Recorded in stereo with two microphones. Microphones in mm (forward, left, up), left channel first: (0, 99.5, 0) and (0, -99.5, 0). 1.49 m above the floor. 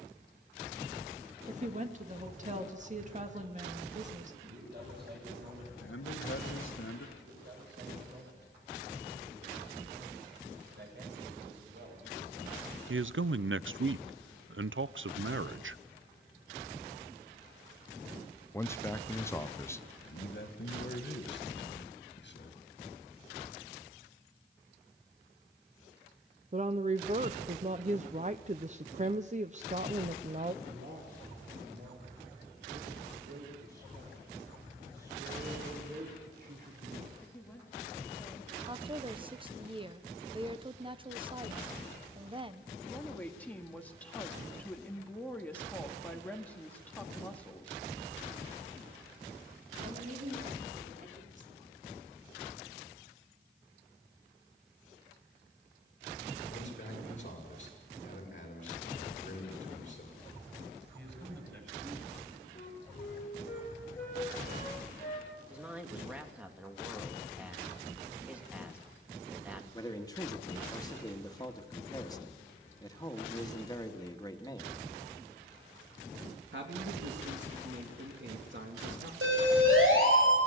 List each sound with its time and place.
1.5 s a woman speaking: 35° right (ahead or behind), 2.5 m
4.4 s a man speaking: 55° right (ahead or behind), 9.5 m
5.8 s a man speaking: 70° left (ahead or behind), 1.7 m
7.2 s a man speaking: 55° right (ahead or behind), 7.5 m
12.9 s a man speaking: 70° right (ahead or behind), 0.6 m
18.5 s a man speaking: 10° left (ahead or behind), 0.7 m
20.0 s a man speaking: 60° left (ahead or behind), 1.8 m
26.5 s a woman speaking: 35° right (ahead or behind), 0.5 m
30.6 s a man speaking: 50° right (ahead or behind), 4.5 m
37.2 s a woman speaking: 10° left (ahead or behind), 3.5 m
38.7 s a woman speaking: 25° right (ahead or behind), 0.8 m
42.8 s a woman speaking: 5° left (ahead or behind), 2 m
49.8 s a woman speaking: 35° right (ahead or behind), 4.5 m
56.5 s a man speaking: 35° left (ahead or behind), 6.5 m
60.9 s a man speaking: 55° right (ahead or behind), 8 m
62.5 s a flute: 35° left (ahead or behind), 6 m
65.5 s a man speaking: 5° right (ahead or behind), 2.5 m
69.7 s a man speaking: 20° left (ahead or behind), 1.7 m
76.5 s a man speaking: 60° right (ahead or behind), 3 m
79.2 s a siren: 85° right, 7.5 m; by 80.4 s 75° right (ahead or behind), 7.5 m